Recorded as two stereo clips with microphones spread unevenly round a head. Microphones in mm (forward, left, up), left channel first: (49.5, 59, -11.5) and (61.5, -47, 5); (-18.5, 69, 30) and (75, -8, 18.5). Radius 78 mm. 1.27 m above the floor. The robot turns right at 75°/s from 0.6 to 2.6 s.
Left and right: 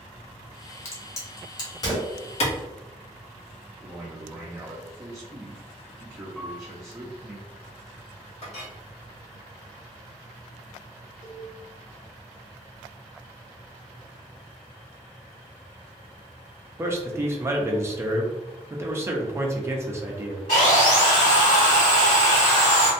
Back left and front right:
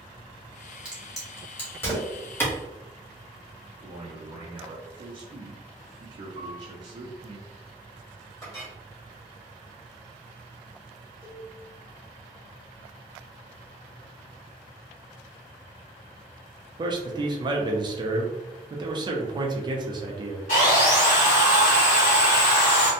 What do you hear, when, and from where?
0.8 s a crack: 45° left, 1.1 m; by 2.0 s 130° left, 1.1 m
2.4 s a clap: 70° left, 0.9 m; by 2.5 s 80° left, 0.9 m
3.8 s a man speaking: 15° right, 0.6 m
6.4 s a piano: 5° left, 0.5 m
8.4 s a clink: 75° left, 1.4 m
11.2 s a cowbell: 120° right, 0.8 m
16.8 s a man speaking: 15° right, 0.5 m
20.5 s sawing: 135° left, 1.3 m